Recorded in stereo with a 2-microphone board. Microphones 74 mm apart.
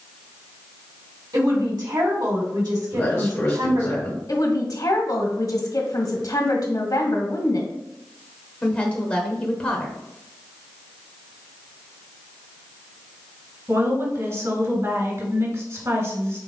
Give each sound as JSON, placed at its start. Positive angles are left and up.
{"t": 1.3, "sound": "a woman speaking", "side_deg": -65, "distance_m": 2.5}
{"t": 2.9, "sound": "a man speaking", "side_deg": 35, "distance_m": 1.9}
{"t": 4.3, "sound": "a woman speaking", "side_deg": 60, "distance_m": 1.8}
{"t": 8.6, "sound": "a woman speaking", "side_deg": 15, "distance_m": 1.0}
{"t": 13.7, "sound": "a woman speaking", "side_deg": -45, "distance_m": 2.0}